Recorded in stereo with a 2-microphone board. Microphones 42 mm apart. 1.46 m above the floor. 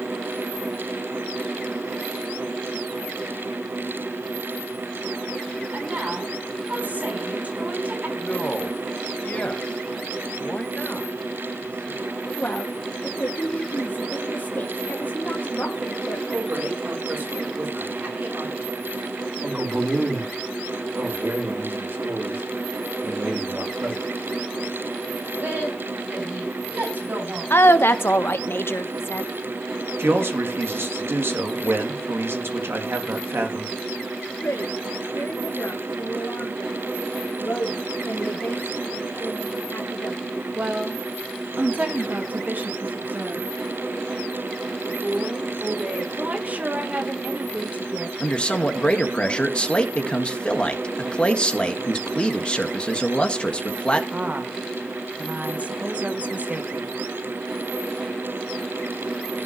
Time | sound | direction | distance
5.7 | a woman speaking | 45° right (ahead or behind) | 6 m
8.2 | a man speaking | 35° left (ahead or behind) | 1.5 m
12.4 | a woman speaking | 45° left (ahead or behind) | 1.7 m
16.3 | a man speaking | 60° right (ahead or behind) | 5.5 m
19.4 | a man speaking | 60° right (ahead or behind) | 3 m
25.4 | a woman speaking | 50° right (ahead or behind) | 8 m
27.5 | a woman speaking | 75° left (ahead or behind) | 1.0 m
30.0 | a man speaking | 80° right | 2 m
34.3 | a woman speaking | 70° left (ahead or behind) | 1.4 m
40.5 | a woman speaking | 45° right (ahead or behind) | 2 m
44.8 | a woman speaking | 40° right (ahead or behind) | 5 m
46.2 | a woman speaking | 40° right (ahead or behind) | 1.6 m
48.2 | a man speaking | 25° left (ahead or behind) | 1.5 m
54.1 | a woman speaking | 35° right (ahead or behind) | 1.4 m